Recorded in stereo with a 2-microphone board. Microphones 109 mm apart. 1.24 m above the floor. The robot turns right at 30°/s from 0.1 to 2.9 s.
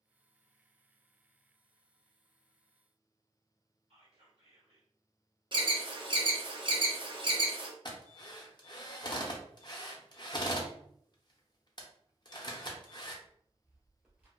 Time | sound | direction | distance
3.9 | whispering | 70° right (ahead or behind) | 1.5 m
5.5 | an alarm | 50° right (ahead or behind) | 0.7 m
7.8 | a drill | 45° left (ahead or behind) | 0.6 m
13.2 | footsteps | 30° left (ahead or behind) | 1.3 m